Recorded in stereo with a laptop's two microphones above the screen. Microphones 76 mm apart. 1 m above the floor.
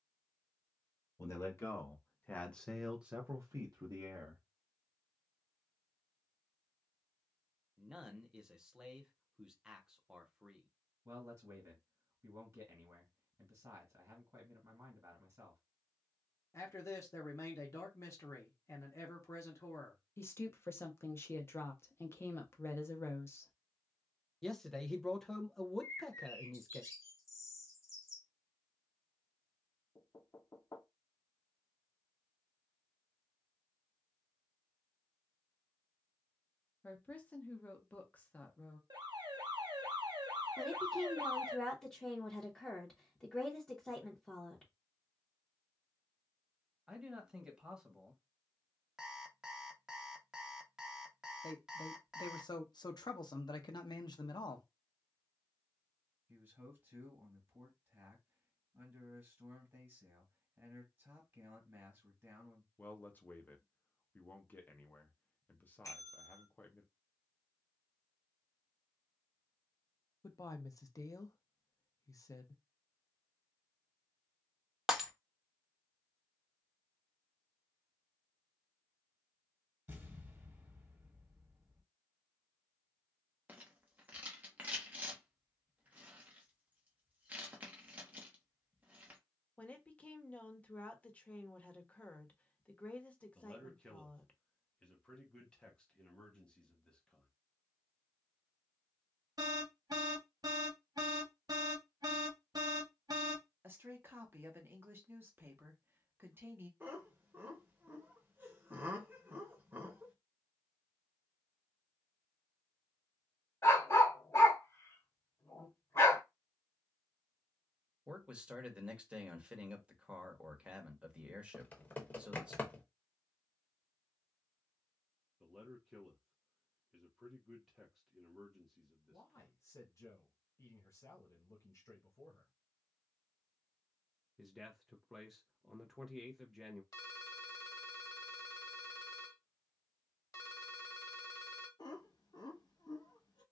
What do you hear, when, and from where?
1.2 s a man speaking: 45° left (ahead or behind), 1.3 m; by 4.4 s 60° right (ahead or behind), 1.1 m
7.8 s a man speaking: 10° right (ahead or behind), 0.5 m
11.1 s a man speaking: 35° right (ahead or behind), 1.6 m
16.5 s a man speaking: 40° left (ahead or behind), 0.7 m
20.2 s a woman speaking: 35° left (ahead or behind), 0.7 m
24.4 s a man speaking: 5° left (ahead or behind), 0.5 m
25.8 s a bird: 40° left (ahead or behind), 1.6 m
29.9 s knocking: 40° left (ahead or behind), 0.5 m
36.8 s a woman speaking: 20° left (ahead or behind), 1.0 m
38.9 s an alarm: 65° right (ahead or behind), 0.7 m
40.6 s a woman speaking: 10° left (ahead or behind), 0.9 m
46.9 s a man speaking: 10° right (ahead or behind), 1.3 m
49.0 s an alarm clock: 10° right (ahead or behind), 0.5 m
51.4 s a man speaking: 70° left (ahead or behind), 0.7 m
56.3 s a man speaking: 30° right (ahead or behind), 1.5 m
62.8 s a man speaking: 25° left (ahead or behind), 0.6 m
65.8 s a bell: 45° left (ahead or behind), 0.9 m
70.2 s a woman speaking: 45° left (ahead or behind), 0.6 m
74.9 s breaking glass: 10° right (ahead or behind), 1.0 m
79.9 s an explosion: 30° right (ahead or behind), 1.5 m
83.5 s a rattle: 20° right (ahead or behind), 1.0 m
89.6 s a woman speaking: 20° left (ahead or behind), 1.0 m
93.3 s a man speaking: 15° left (ahead or behind), 1.0 m
99.4 s an alarm: 60° right (ahead or behind), 0.8 m
103.6 s a woman speaking: 30° right (ahead or behind), 1.0 m
106.8 s laughter: 25° right (ahead or behind), 0.8 m
113.6 s a dog barking: 40° left (ahead or behind), 1.3 m
118.1 s a man speaking: 15° right (ahead or behind), 1.1 m
121.5 s typing on a keyboard: 20° left (ahead or behind), 0.7 m
125.4 s a man speaking: 5° right (ahead or behind), 0.7 m
129.1 s a man speaking: 45° left (ahead or behind), 1.2 m
134.4 s a man speaking: 5° right (ahead or behind), 0.5 m
136.9 s a ringtone: 45° left (ahead or behind), 1.3 m
141.8 s laughter: 65° left (ahead or behind), 1.1 m